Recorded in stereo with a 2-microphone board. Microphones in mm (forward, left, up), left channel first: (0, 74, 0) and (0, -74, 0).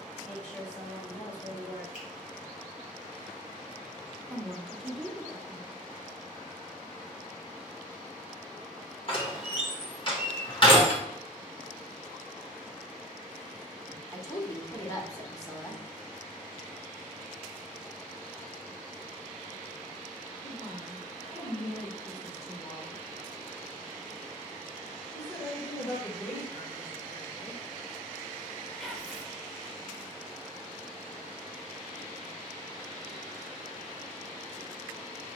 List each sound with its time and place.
0.2 s a woman speaking: 50° left (ahead or behind), 1.7 m
1.9 s a finger snap: 60° left (ahead or behind), 2.0 m
4.3 s a woman speaking: centre (ahead or behind), 1.0 m
9.1 s a door slam: 35° left (ahead or behind), 0.9 m
14.1 s a woman speaking: 25° left (ahead or behind), 1.0 m
20.4 s a woman speaking: 45° left (ahead or behind), 1.3 m
25.1 s a woman speaking: 45° left (ahead or behind), 1.4 m
28.8 s whispering: 5° left (ahead or behind), 1.3 m